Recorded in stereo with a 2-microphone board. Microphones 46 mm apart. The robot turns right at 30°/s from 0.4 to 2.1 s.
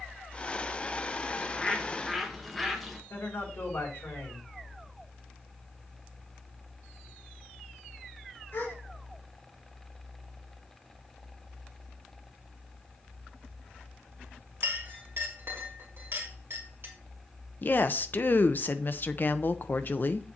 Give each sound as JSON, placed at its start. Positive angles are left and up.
{"t": 1.4, "sound": "a bird", "side_deg": 20, "distance_m": 1.6}
{"t": 3.1, "sound": "a man speaking", "side_deg": 75, "distance_m": 4.5}
{"t": 8.5, "sound": "a gasp", "side_deg": 55, "distance_m": 3.0}
{"t": 14.6, "sound": "a clink", "side_deg": -65, "distance_m": 1.9}
{"t": 17.6, "sound": "a woman speaking", "side_deg": 50, "distance_m": 0.8}